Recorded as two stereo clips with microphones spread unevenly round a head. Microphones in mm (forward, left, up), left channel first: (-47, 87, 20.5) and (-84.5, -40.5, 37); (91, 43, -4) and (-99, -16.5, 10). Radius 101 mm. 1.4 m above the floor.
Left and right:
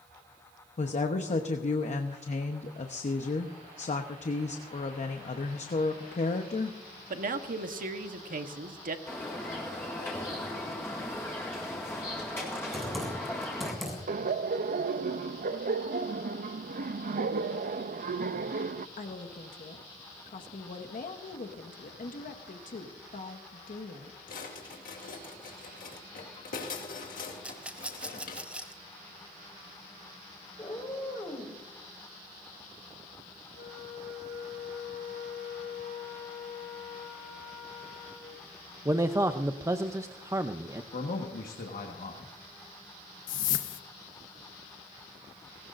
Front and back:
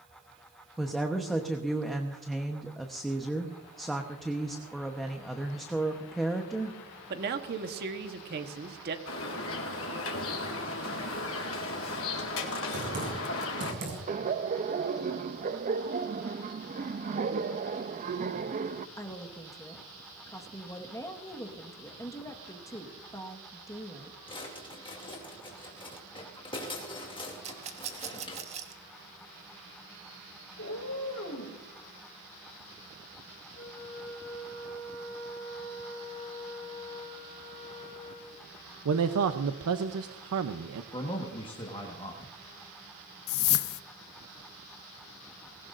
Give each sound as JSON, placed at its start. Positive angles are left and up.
{"t": 0.8, "sound": "a woman speaking", "azimuth_deg": 105, "distance_m": 1.0}
{"t": 7.1, "sound": "a man speaking", "azimuth_deg": -120, "distance_m": 1.2}
{"t": 9.1, "sound": "a bird", "azimuth_deg": -10, "distance_m": 1.8}
{"t": 12.7, "sound": "typing on a keyboard", "azimuth_deg": 165, "distance_m": 7.5}
{"t": 14.1, "sound": "laughter", "azimuth_deg": -110, "distance_m": 0.6}
{"t": 19.0, "sound": "a woman speaking", "azimuth_deg": 95, "distance_m": 1.6}
{"t": 24.3, "sound": "a drawer", "azimuth_deg": 85, "distance_m": 2.5}
{"t": 27.4, "sound": "a rattle", "azimuth_deg": -170, "distance_m": 1.3}
{"t": 30.6, "sound": "a cat meowing", "azimuth_deg": 10, "distance_m": 2.5}
{"t": 33.5, "sound": "a flute", "azimuth_deg": 70, "distance_m": 5.0}
{"t": 38.9, "sound": "a man speaking", "azimuth_deg": -175, "distance_m": 0.7}
{"t": 40.9, "sound": "a man speaking", "azimuth_deg": 85, "distance_m": 1.5}
{"t": 43.3, "sound": "a whoosh", "azimuth_deg": 40, "distance_m": 0.5}